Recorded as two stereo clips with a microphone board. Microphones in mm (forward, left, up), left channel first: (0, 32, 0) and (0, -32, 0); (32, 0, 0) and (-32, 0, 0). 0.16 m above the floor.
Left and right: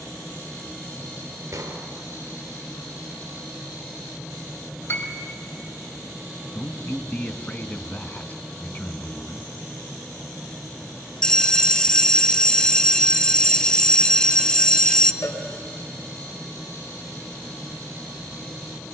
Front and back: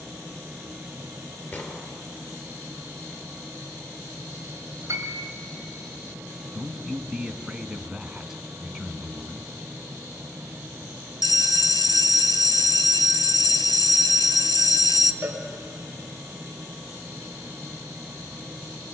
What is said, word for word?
"Don't you be afraid of that," returned the woman.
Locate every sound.
1.5 s an explosion: 55° right, 2.5 m
4.9 s a piano: 140° left, 2.5 m
6.5 s a man speaking: 110° left, 1.2 m
11.2 s a bell: 10° left, 0.7 m
15.2 s a cowbell: 120° left, 5 m